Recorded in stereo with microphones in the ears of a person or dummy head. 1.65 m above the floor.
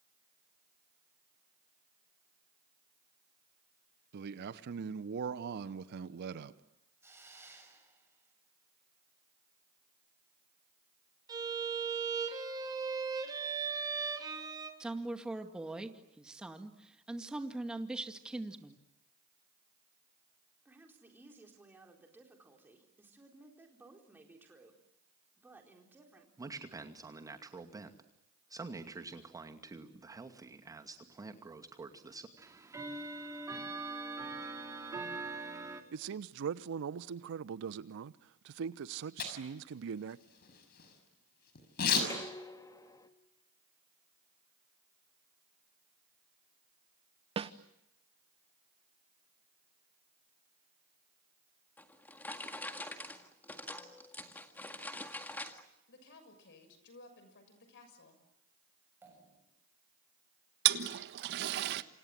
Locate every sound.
4.1 s a man speaking: 60° right (ahead or behind), 1.2 m
7.0 s a hiss: 15° right (ahead or behind), 4.5 m
11.3 s a violin: 20° right (ahead or behind), 3.5 m
14.8 s a woman speaking: 5° right (ahead or behind), 2.5 m
20.6 s a woman speaking: 10° right (ahead or behind), 4 m
26.4 s a man speaking: 25° right (ahead or behind), 2.5 m
32.4 s ticking: 20° right (ahead or behind), 2.5 m
35.9 s a man speaking: 65° right (ahead or behind), 1.0 m
39.2 s tearing paper: 60° left (ahead or behind), 6 m
42.1 s dishes clattering: 20° left (ahead or behind), 2 m
47.4 s a snare drum: 30° right (ahead or behind), 1.0 m
51.8 s a drawer: 10° left (ahead or behind), 1.8 m
55.9 s a woman speaking: 70° left (ahead or behind), 6.5 m
59.0 s a pop: 15° right (ahead or behind), 7.5 m
60.6 s a toilet flushing: 60° right (ahead or behind), 1.3 m